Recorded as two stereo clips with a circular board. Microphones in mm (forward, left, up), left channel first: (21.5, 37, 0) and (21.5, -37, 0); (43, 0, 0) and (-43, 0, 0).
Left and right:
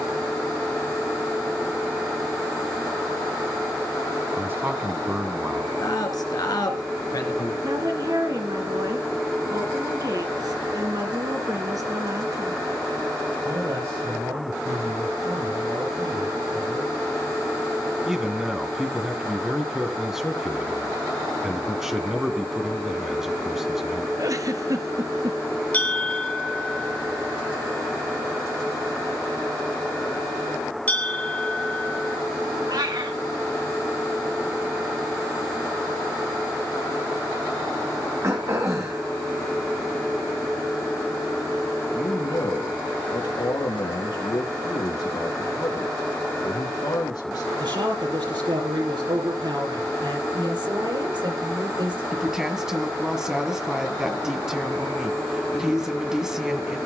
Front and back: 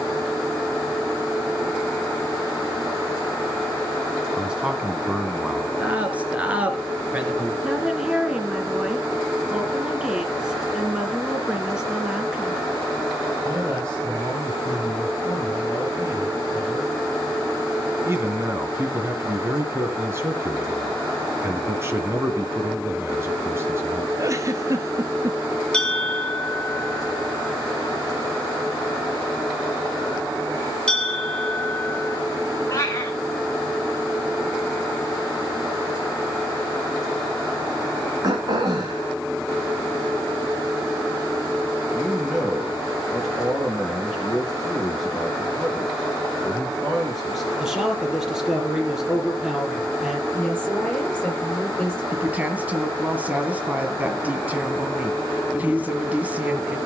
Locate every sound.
4.4 s a man speaking: 110° right, 1.1 m
5.8 s a man speaking: 110° left, 3 m
7.6 s a woman speaking: 100° right, 2.5 m
13.4 s a man speaking: 120° right, 6.5 m
18.1 s a man speaking: 170° right, 1.7 m
24.2 s a giggle: 130° right, 1.0 m
25.7 s a bell: 60° left, 1.4 m
32.7 s a cat meowing: 55° right, 2.5 m
38.2 s throat clearing: 140° right, 4 m
41.9 s a man speaking: 85° left, 3.5 m
47.6 s a man speaking: 95° right, 5 m
50.3 s a woman speaking: 75° right, 6 m
52.1 s a woman speaking: 155° right, 1.6 m